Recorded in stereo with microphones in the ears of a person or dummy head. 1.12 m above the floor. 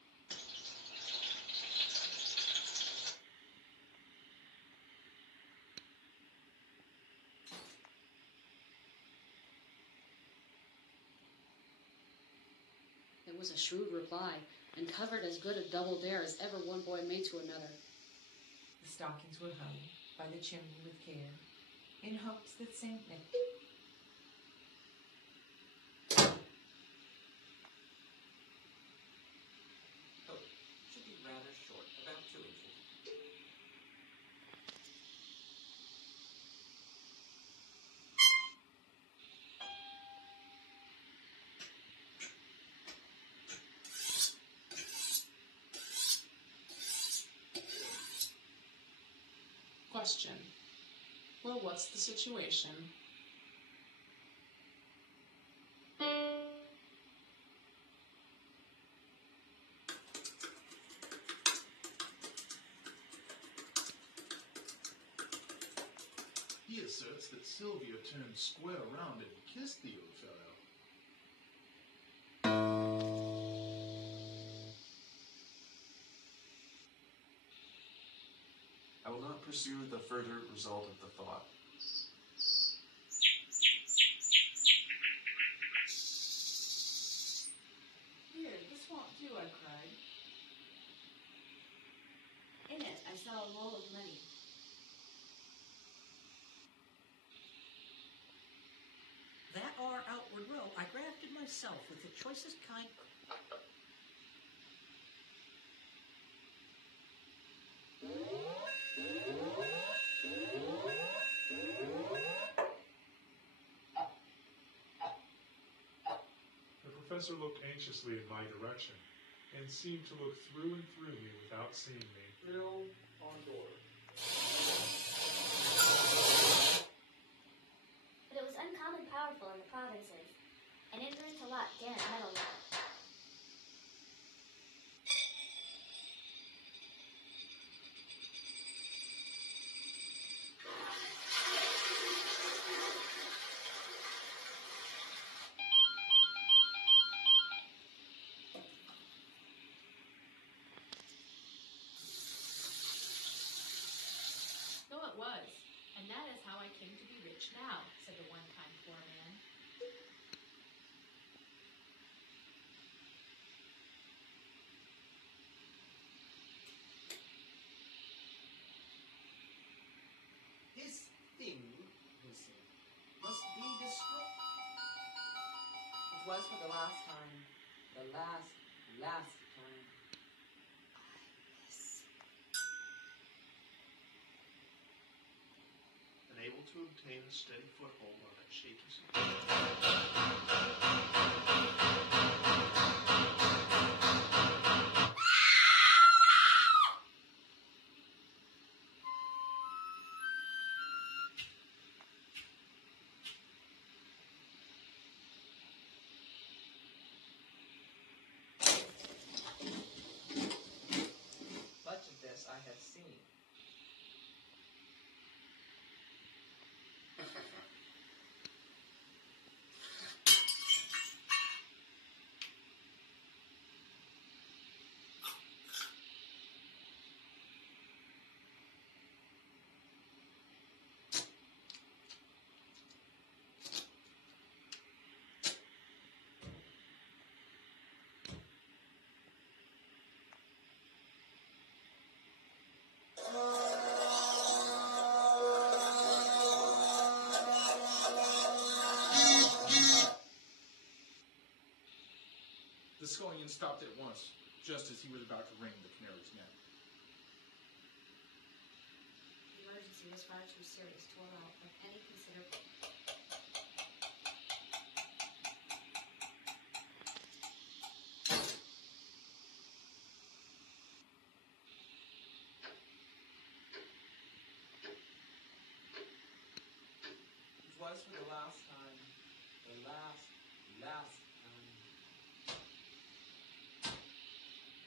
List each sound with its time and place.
0.3 s frying: 25° right (ahead or behind), 1.3 m
7.5 s a gunshot: 5° left (ahead or behind), 1.2 m
13.3 s a woman speaking: 20° left (ahead or behind), 0.6 m
18.8 s a woman speaking: 5° right (ahead or behind), 1.2 m
23.3 s a cowbell: 20° right (ahead or behind), 1.6 m
26.1 s a door slam: 75° right (ahead or behind), 0.9 m
30.3 s a man speaking: centre (ahead or behind), 1.8 m
33.0 s a cowbell: 5° right (ahead or behind), 1.9 m
38.2 s a trumpet: 50° right (ahead or behind), 1.0 m
39.6 s a piano: 5° right (ahead or behind), 1.8 m
41.6 s footsteps: 5° right (ahead or behind), 1.6 m; by 44.8 s 50° left (ahead or behind), 2 m
43.8 s cutlery clinking: 70° right (ahead or behind), 1.4 m
49.9 s a woman speaking: 20° right (ahead or behind), 0.7 m
56.0 s a piano: 10° right (ahead or behind), 1.3 m
59.9 s typing on a keyboard: 5° left (ahead or behind), 0.8 m
66.7 s a man speaking: 20° left (ahead or behind), 1.5 m
72.4 s a guitar: centre (ahead or behind), 0.6 m
79.0 s a man speaking: 5° right (ahead or behind), 1.8 m
81.8 s a bird: 5° right (ahead or behind), 1.9 m
88.3 s a woman speaking: 30° left (ahead or behind), 1.2 m
92.7 s a woman speaking: 35° left (ahead or behind), 1.1 m
99.5 s a man speaking: 60° left (ahead or behind), 0.6 m
103.0 s crushing: 5° left (ahead or behind), 1.2 m
108.0 s an alarm: 15° right (ahead or behind), 0.9 m
112.6 s tapping: 45° right (ahead or behind), 0.6 m
114.0 s ticking: centre (ahead or behind), 1.6 m
116.8 s a man speaking: 20° right (ahead or behind), 1.1 m
122.4 s a drill: 50° right (ahead or behind), 1.1 m
125.8 s a bell: 30° right (ahead or behind), 1.1 m
128.3 s a woman speaking: centre (ahead or behind), 1.8 m
132.0 s a gunshot: 10° left (ahead or behind), 0.5 m
135.1 s a dropped coin: 15° right (ahead or behind), 0.7 m
140.6 s a toilet flushing: 5° right (ahead or behind), 1.8 m
145.6 s a ringtone: centre (ahead or behind), 1.1 m
148.5 s dripping: 75° right (ahead or behind), 0.9 m
152.0 s a running tap: 80° right, 1.2 m
154.9 s a woman speaking: 15° left (ahead or behind), 1.0 m
159.8 s a cowbell: 30° left (ahead or behind), 1.1 m
166.7 s a camera shutter: 30° left (ahead or behind), 1.0 m
170.8 s a man speaking: 20° right (ahead or behind), 1.1 m
173.2 s a ringtone: 15° right (ahead or behind), 1.7 m
176.1 s a woman speaking: centre (ahead or behind), 1.8 m
180.9 s whispering: 15° right (ahead or behind), 1.0 m
182.5 s a bell: 45° right (ahead or behind), 0.7 m
186.3 s a man speaking: centre (ahead or behind), 1.8 m
189.1 s hammering: 35° right (ahead or behind), 0.8 m
195.2 s a scream: 5° right (ahead or behind), 0.9 m
199.0 s a flute: 40° left (ahead or behind), 0.6 m
201.4 s a whoosh: 20° right (ahead or behind), 1.4 m
208.6 s chewing: 30° left (ahead or behind), 0.7 m
211.8 s a woman speaking: 5° right (ahead or behind), 1.8 m
217.2 s laughter: 10° right (ahead or behind), 1.7 m
220.3 s dishes clattering: 70° left (ahead or behind), 0.9 m
222.4 s a finger snap: 30° left (ahead or behind), 0.7 m
225.2 s chewing: 5° left (ahead or behind), 0.9 m
231.1 s tape being pulled: 45° left (ahead or behind), 0.6 m
236.4 s a thud: 55° right (ahead or behind), 1.1 m
243.2 s a blender: 15° right (ahead or behind), 0.9 m
249.1 s a phone buzzing: 5° right (ahead or behind), 1.0 m
253.0 s a man speaking: 75° left (ahead or behind), 1.0 m
259.5 s a woman speaking: 70° left (ahead or behind), 1.1 m
262.5 s cutlery clinking: 55° left (ahead or behind), 1.4 m
268.2 s a gunshot: 80° left, 1.0 m
272.6 s ticking: 10° right (ahead or behind), 1.9 m
277.6 s a woman speaking: 15° right (ahead or behind), 1.6 m
282.5 s an alarm clock: 10° right (ahead or behind), 1.8 m